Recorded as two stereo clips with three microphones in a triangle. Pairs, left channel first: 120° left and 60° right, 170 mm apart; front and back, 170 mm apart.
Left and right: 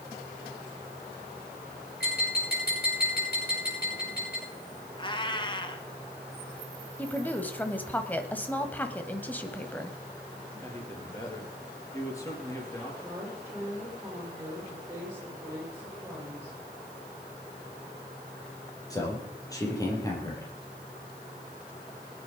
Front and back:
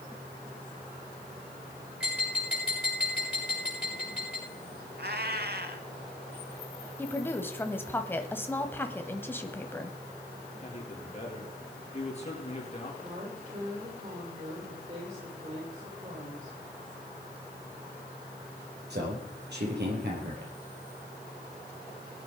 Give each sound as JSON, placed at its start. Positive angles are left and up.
{"t": 2.0, "sound": "tapping", "azimuth_deg": 95, "distance_m": 7.5}
{"t": 5.0, "sound": "a cat meowing", "azimuth_deg": 180, "distance_m": 1.2}
{"t": 7.0, "sound": "a woman speaking", "azimuth_deg": 55, "distance_m": 1.0}
{"t": 10.6, "sound": "a man speaking", "azimuth_deg": 50, "distance_m": 4.5}
{"t": 13.0, "sound": "a woman speaking", "azimuth_deg": -135, "distance_m": 8.0}
{"t": 18.9, "sound": "a man speaking", "azimuth_deg": -170, "distance_m": 5.5}